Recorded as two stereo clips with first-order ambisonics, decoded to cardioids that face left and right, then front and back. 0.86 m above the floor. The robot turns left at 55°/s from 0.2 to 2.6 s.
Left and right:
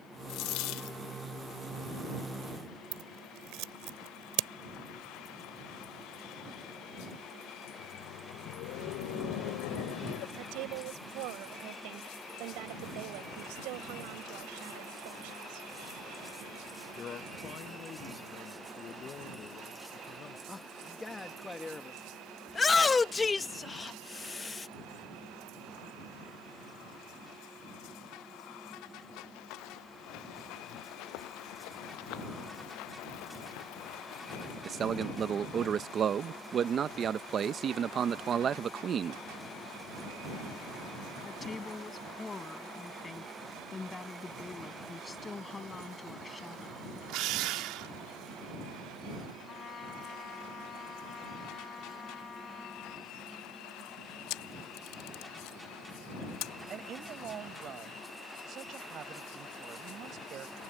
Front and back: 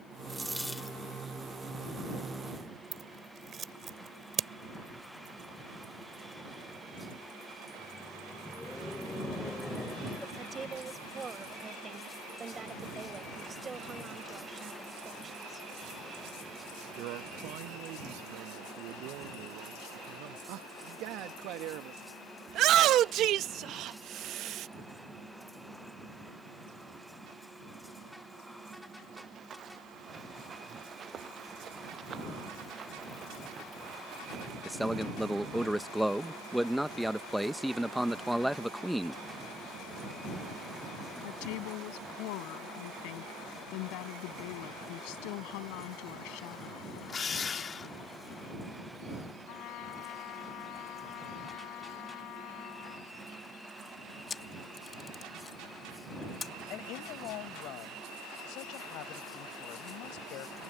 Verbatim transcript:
There are fine ladies who adore their wives. Ah, Dad, cried Aramis. Oh, jeez! This elegant little odorous globe would not be out of place even upon the toilette of a queen. The table was poorer, I think, than that of the bailiff who still hung on to our shadow. And in the long run, such a habit of influence must bear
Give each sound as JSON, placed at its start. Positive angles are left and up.
{"t": 0.3, "sound": "a dropped coin", "azimuth_deg": 110}
{"t": 2.9, "sound": "scissors", "azimuth_deg": -115}
{"t": 7.7, "sound": "laughter", "azimuth_deg": 80}
{"t": 10.4, "sound": "a woman speaking", "azimuth_deg": -105}
{"t": 17.0, "sound": "a man speaking", "azimuth_deg": 150}
{"t": 20.5, "sound": "a man speaking", "azimuth_deg": 170}
{"t": 22.5, "sound": "a shout", "azimuth_deg": 160}
{"t": 29.1, "sound": "running footsteps", "azimuth_deg": 115}
{"t": 34.6, "sound": "a man speaking", "azimuth_deg": -90}
{"t": 41.2, "sound": "a woman speaking", "azimuth_deg": 15}
{"t": 47.1, "sound": "a drill", "azimuth_deg": -65}
{"t": 49.5, "sound": "a trumpet", "azimuth_deg": 30}
{"t": 54.3, "sound": "a camera shutter", "azimuth_deg": 70}
{"t": 56.7, "sound": "a woman speaking", "azimuth_deg": -35}